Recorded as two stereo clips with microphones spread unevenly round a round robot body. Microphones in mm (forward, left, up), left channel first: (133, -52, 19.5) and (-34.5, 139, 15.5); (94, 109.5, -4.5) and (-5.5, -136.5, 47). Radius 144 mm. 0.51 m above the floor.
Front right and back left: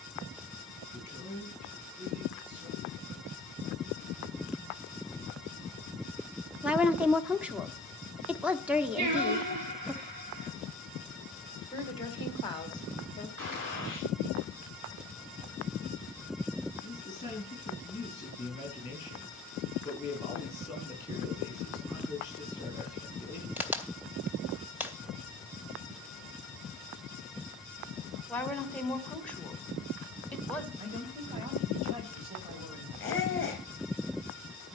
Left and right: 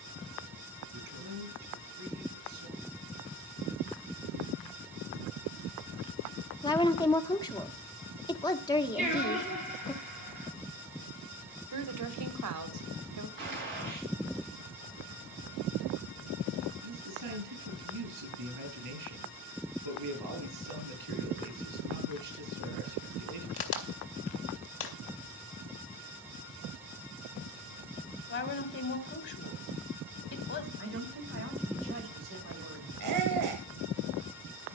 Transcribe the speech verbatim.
Why weren't they more punctual? It was dirty indeed. But through the drifting clouds. It is the scientific use of the imagination, but we have always some material basis on which to start our speculations. Why were not they more punctual? It was. I don't think I ought to be judged as if I were.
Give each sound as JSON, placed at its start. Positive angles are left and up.
{"t": 0.9, "sound": "a man speaking", "azimuth_deg": -125, "distance_m": 5.5}
{"t": 6.6, "sound": "a woman speaking", "azimuth_deg": 55, "distance_m": 1.0}
{"t": 9.0, "sound": "singing", "azimuth_deg": 160, "distance_m": 3.0}
{"t": 11.7, "sound": "a woman speaking", "azimuth_deg": -120, "distance_m": 1.7}
{"t": 13.4, "sound": "a gunshot", "azimuth_deg": -175, "distance_m": 4.5}
{"t": 16.8, "sound": "a man speaking", "azimuth_deg": -125, "distance_m": 5.5}
{"t": 23.6, "sound": "a crack", "azimuth_deg": 50, "distance_m": 2.5}
{"t": 28.3, "sound": "a woman speaking", "azimuth_deg": 35, "distance_m": 1.8}
{"t": 30.8, "sound": "a man speaking", "azimuth_deg": -160, "distance_m": 3.0}
{"t": 33.0, "sound": "a squeak", "azimuth_deg": -135, "distance_m": 4.0}